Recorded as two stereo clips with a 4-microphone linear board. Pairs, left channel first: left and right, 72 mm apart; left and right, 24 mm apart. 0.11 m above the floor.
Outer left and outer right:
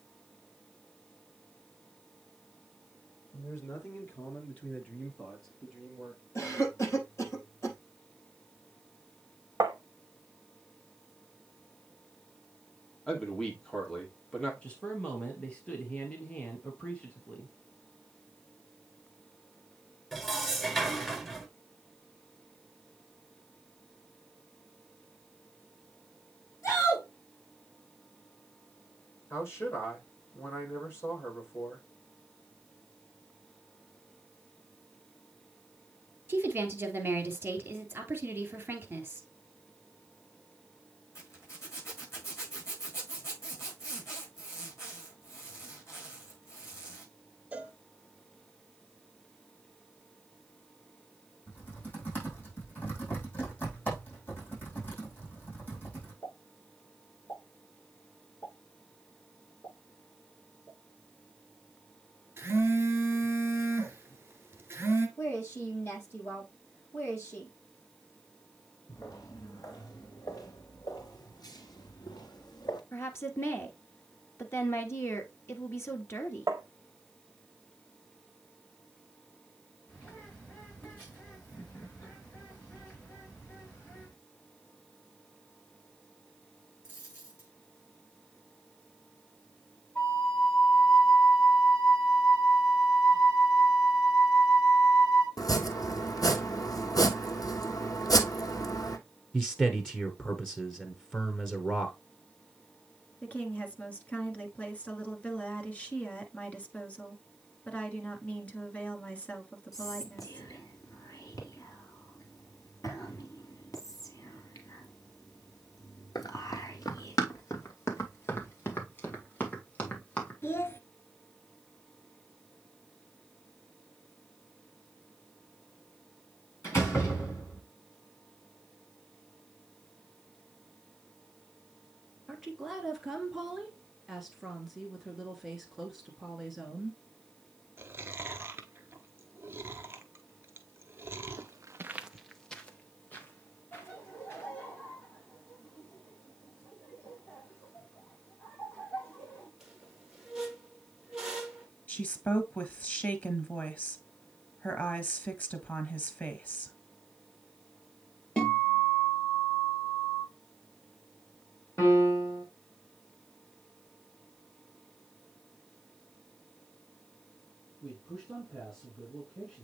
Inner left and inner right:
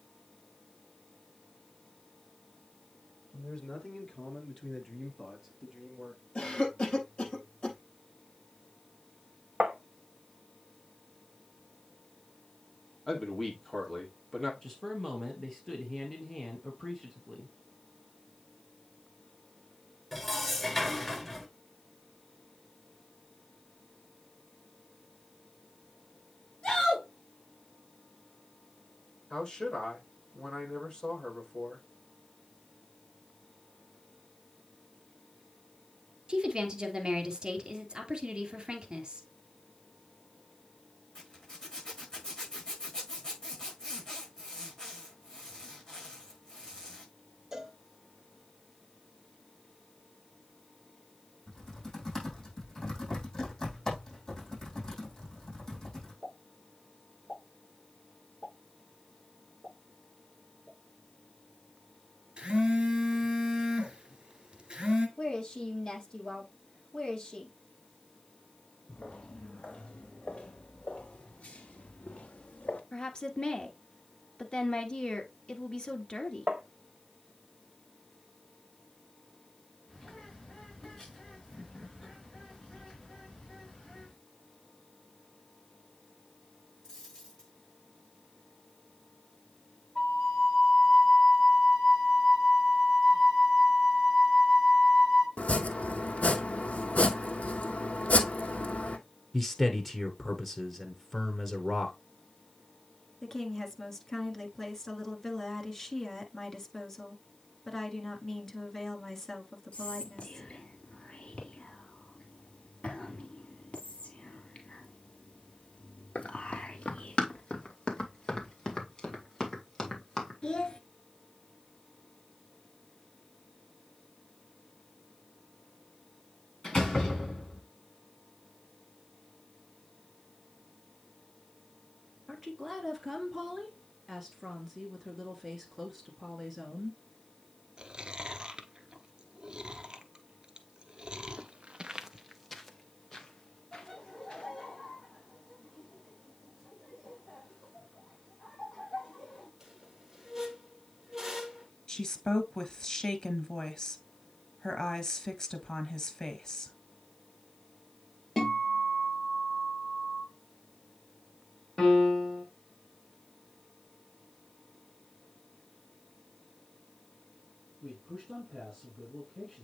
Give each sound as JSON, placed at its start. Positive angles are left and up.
{"t": 3.3, "sound": "a man speaking", "side_deg": 40, "distance_m": 2.0}
{"t": 6.3, "sound": "a cough", "side_deg": 40, "distance_m": 3.5}
{"t": 9.6, "sound": "tapping", "side_deg": -75, "distance_m": 0.9}
{"t": 13.1, "sound": "a man speaking", "side_deg": 10, "distance_m": 2.5}
{"t": 14.6, "sound": "a man speaking", "side_deg": 15, "distance_m": 1.8}
{"t": 20.1, "sound": "dishes clattering", "side_deg": 5, "distance_m": 0.9}
{"t": 26.6, "sound": "a shout", "side_deg": 45, "distance_m": 3.5}
{"t": 29.3, "sound": "a man speaking", "side_deg": 35, "distance_m": 5.0}
{"t": 36.3, "sound": "a woman speaking", "side_deg": -30, "distance_m": 1.9}
{"t": 41.1, "sound": "a zipper", "side_deg": 35, "distance_m": 5.0}
{"t": 47.5, "sound": "a cowbell", "side_deg": -20, "distance_m": 0.7}
{"t": 51.5, "sound": "typing on a keyboard", "side_deg": 25, "distance_m": 4.5}
{"t": 56.2, "sound": "a pop", "side_deg": 30, "distance_m": 5.0}
{"t": 62.4, "sound": "a phone buzzing", "side_deg": -35, "distance_m": 1.8}
{"t": 65.2, "sound": "a woman speaking", "side_deg": 30, "distance_m": 3.5}
{"t": 68.9, "sound": "footsteps", "side_deg": 55, "distance_m": 3.0}
{"t": 72.9, "sound": "a woman speaking", "side_deg": 40, "distance_m": 1.5}
{"t": 76.5, "sound": "tapping", "side_deg": -55, "distance_m": 0.8}
{"t": 79.9, "sound": "a bird", "side_deg": 25, "distance_m": 4.0}
{"t": 86.8, "sound": "a dropped coin", "side_deg": 30, "distance_m": 5.5}
{"t": 90.0, "sound": "a flute", "side_deg": 5, "distance_m": 4.0}
{"t": 95.4, "sound": "chopping", "side_deg": 65, "distance_m": 1.0}
{"t": 99.3, "sound": "a man speaking", "side_deg": 10, "distance_m": 1.1}
{"t": 103.2, "sound": "a woman speaking", "side_deg": 20, "distance_m": 1.2}
{"t": 109.7, "sound": "whispering", "side_deg": 55, "distance_m": 2.0}
{"t": 116.2, "sound": "running footsteps", "side_deg": 70, "distance_m": 1.8}
{"t": 120.4, "sound": "a child speaking", "side_deg": 35, "distance_m": 0.7}
{"t": 126.6, "sound": "a door slam", "side_deg": 40, "distance_m": 5.5}
{"t": 132.3, "sound": "a woman speaking", "side_deg": 0, "distance_m": 1.4}
{"t": 137.8, "sound": "chewing", "side_deg": -35, "distance_m": 0.8}
{"t": 141.4, "sound": "footsteps", "side_deg": -75, "distance_m": 0.7}
{"t": 143.7, "sound": "laughter", "side_deg": 20, "distance_m": 4.5}
{"t": 149.6, "sound": "a squeak", "side_deg": -5, "distance_m": 2.0}
{"t": 151.9, "sound": "a woman speaking", "side_deg": 25, "distance_m": 1.4}
{"t": 158.4, "sound": "a guitar", "side_deg": 15, "distance_m": 4.0}
{"t": 161.8, "sound": "a piano", "side_deg": 35, "distance_m": 3.0}
{"t": 167.8, "sound": "a man speaking", "side_deg": 5, "distance_m": 4.0}